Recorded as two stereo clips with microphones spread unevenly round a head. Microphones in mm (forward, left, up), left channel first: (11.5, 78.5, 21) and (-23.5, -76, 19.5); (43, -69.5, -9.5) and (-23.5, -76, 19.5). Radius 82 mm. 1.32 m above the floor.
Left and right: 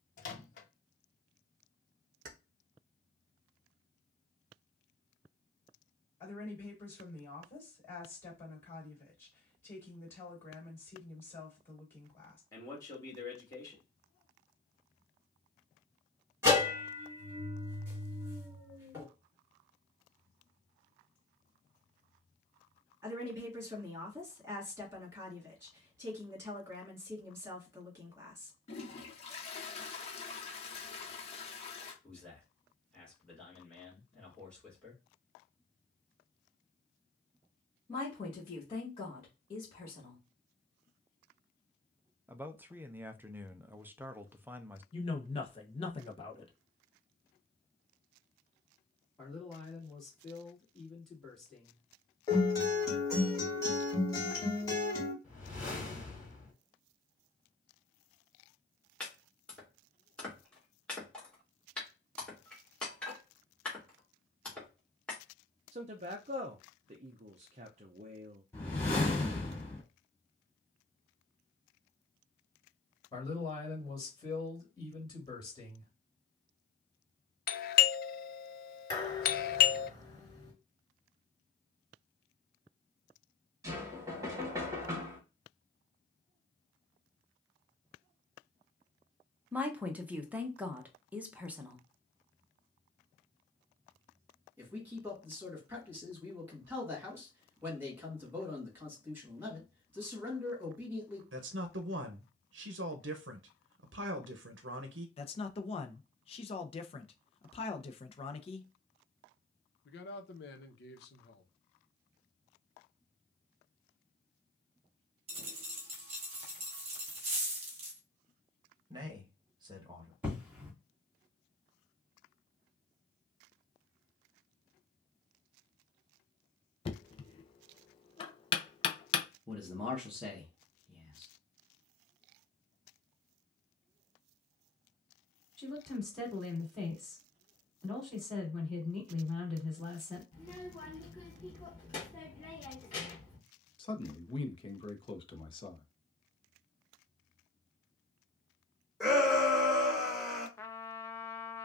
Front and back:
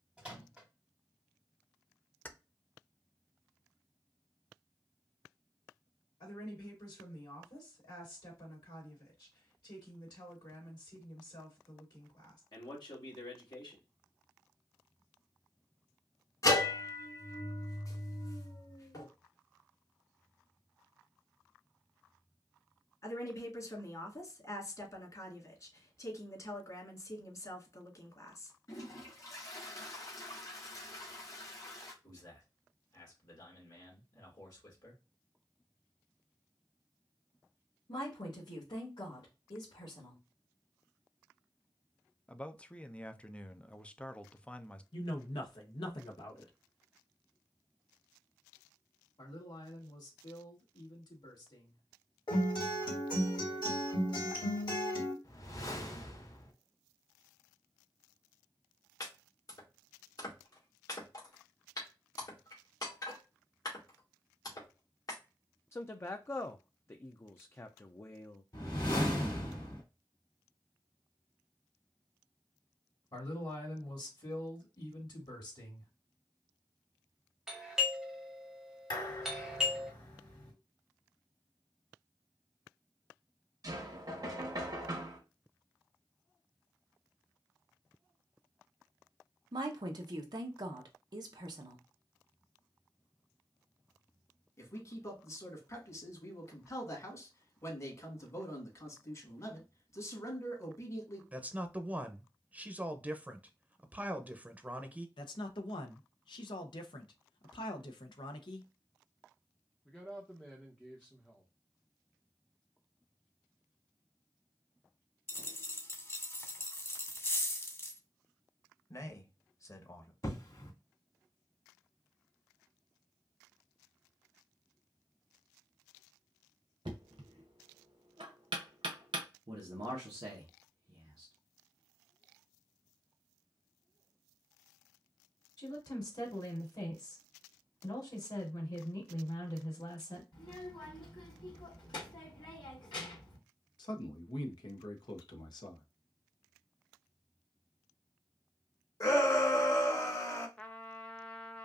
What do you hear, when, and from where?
0.2 s a microwave: 110° left, 1.0 m
2.2 s keys jangling: 65° right, 0.8 m
6.2 s a woman speaking: straight ahead, 3 m
12.5 s a man speaking: 5° left, 2 m
16.4 s a bell: 30° right, 2.5 m
23.0 s a woman speaking: 30° right, 2.5 m
28.7 s a toilet flushing: 25° left, 1.2 m
32.0 s a man speaking: 5° right, 2.5 m
37.9 s a woman speaking: 20° left, 1.7 m
42.3 s a man speaking: 30° right, 0.5 m
44.9 s a man speaking: 20° left, 0.9 m
49.2 s a man speaking: 10° right, 2.5 m
52.3 s a guitar: 5° left, 2.5 m
55.2 s a whoosh: 20° right, 2.5 m
59.0 s chopping: 5° right, 2.0 m
65.7 s a man speaking: 55° right, 0.5 m
68.5 s a whoosh: straight ahead, 3 m
73.1 s a man speaking: 10° left, 3 m
77.5 s a doorbell: 85° left, 0.5 m
78.9 s dishes clattering: 10° left, 3 m
83.6 s knocking: 175° right, 1.5 m
89.5 s a woman speaking: 175° left, 0.9 m
94.6 s a man speaking: 25° right, 2.5 m
101.3 s a man speaking: 110° right, 0.7 m
105.2 s a man speaking: 20° left, 0.7 m
109.8 s a man speaking: 95° left, 0.9 m
115.3 s a dropped coin: 55° right, 1.3 m
118.9 s a man speaking: 40° right, 1.2 m
120.2 s an explosion: 20° right, 2.5 m
126.8 s knocking: 135° left, 0.5 m
129.5 s a man speaking: 170° left, 1.1 m
135.6 s a woman speaking: 10° right, 2.5 m
140.3 s a child speaking: 15° left, 2 m
143.8 s a man speaking: 15° left, 0.9 m
149.0 s a shout: 15° right, 2 m
150.6 s a trumpet: 10° left, 0.5 m